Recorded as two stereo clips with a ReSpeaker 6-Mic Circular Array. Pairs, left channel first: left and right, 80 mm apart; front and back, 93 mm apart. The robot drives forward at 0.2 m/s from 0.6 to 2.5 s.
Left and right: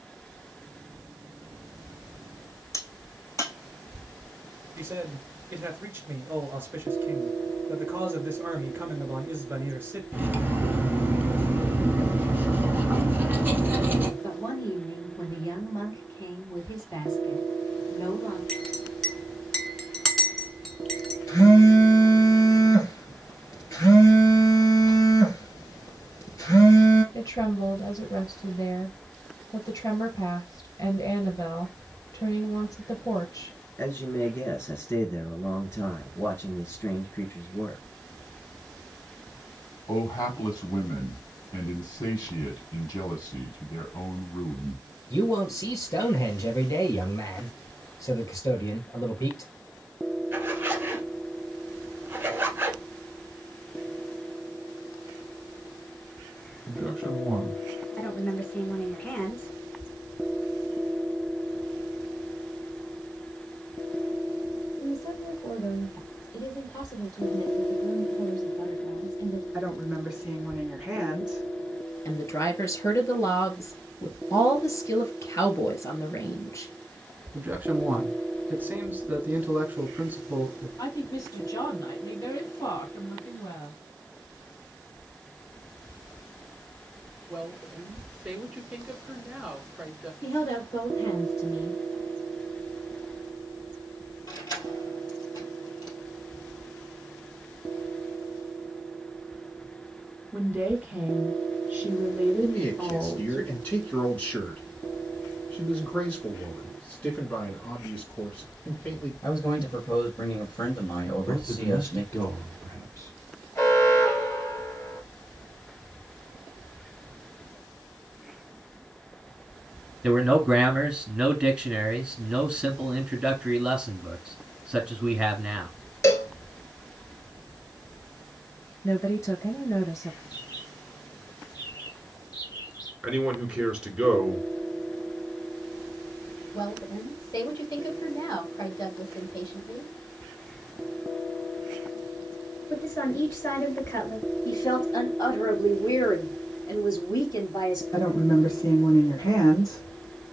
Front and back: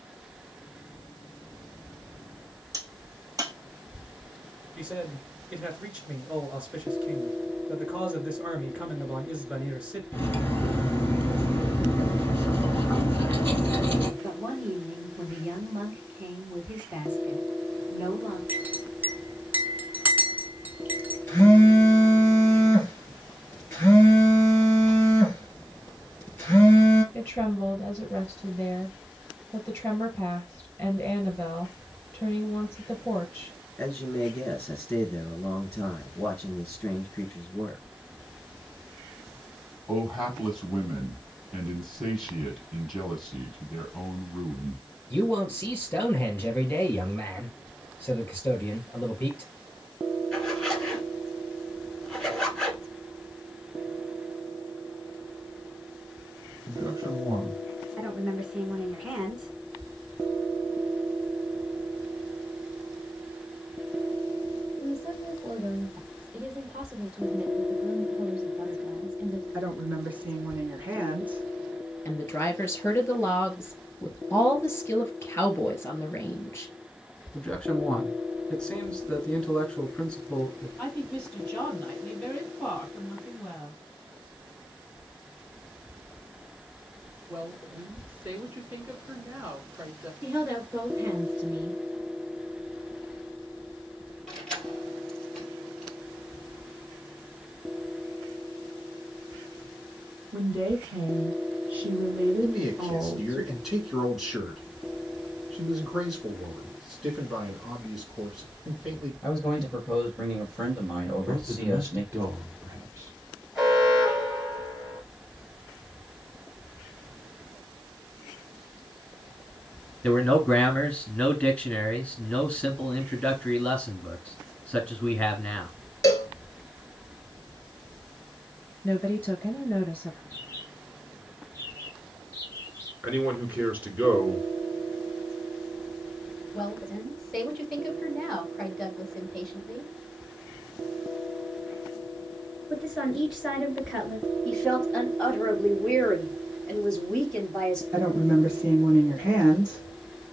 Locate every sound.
2.7 s a crack: 135° left, 1.0 m
4.8 s a man speaking: 115° right, 1.2 m
10.1 s cutlery clinking: 50° right, 0.9 m
14.2 s a woman speaking: 105° left, 2.5 m
18.5 s a clink: 170° left, 0.8 m
21.3 s a phone buzzing: 60° left, 2 m
27.1 s a woman speaking: 65° left, 2.5 m
33.8 s a man speaking: 60° left, 1.9 m
39.9 s a man speaking: 90° left, 2.5 m
45.1 s a man speaking: 65° left, 2.5 m
50.3 s a zipper: 75° right, 1.0 m
56.6 s a man speaking: 170° left, 1.9 m
58.0 s a woman speaking: 105° left, 1.2 m
64.8 s a woman speaking: 105° left, 2 m
69.5 s a woman speaking: 150° right, 1.1 m
72.0 s a woman speaking: 60° left, 2 m
77.3 s a man speaking: 65° right, 1.1 m
80.8 s a woman speaking: 75° left, 2.5 m
87.3 s a woman speaking: 165° right, 1.4 m
90.2 s a woman speaking: 105° left, 2.5 m
94.3 s keys jangling: 85° left, 1.9 m
100.3 s a woman speaking: 130° right, 1.5 m
102.4 s a man speaking: 100° left, 1.8 m
109.2 s a man speaking: 85° left, 1.8 m
111.2 s a man speaking: 125° left, 1.6 m
113.5 s an alarm: 95° left, 1.9 m
120.0 s a man speaking: 40° right, 1.1 m
126.0 s a cowbell: 45° left, 0.6 m
128.8 s a woman speaking: 60° left, 2 m
130.3 s a bird: 60° left, 2 m
133.0 s a man speaking: 150° right, 1.2 m
136.5 s a woman speaking: 90° left, 2 m
142.7 s a woman speaking: 95° left, 2 m
144.4 s a woman speaking: 80° left, 2.5 m
147.9 s a woman speaking: 100° left, 2.0 m